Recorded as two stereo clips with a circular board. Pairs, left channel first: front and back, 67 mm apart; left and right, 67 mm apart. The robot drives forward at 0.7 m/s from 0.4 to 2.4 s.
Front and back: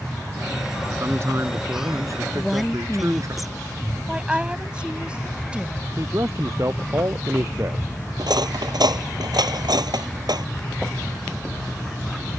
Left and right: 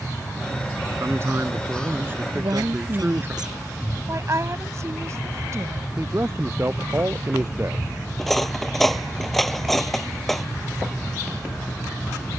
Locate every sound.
1.0 s a man speaking: 135° right; by 3.3 s 145° right
2.3 s a woman speaking: 90° right
4.1 s a woman speaking: 110° right
6.0 s a man speaking: 140° right
8.2 s cutlery clinking: straight behind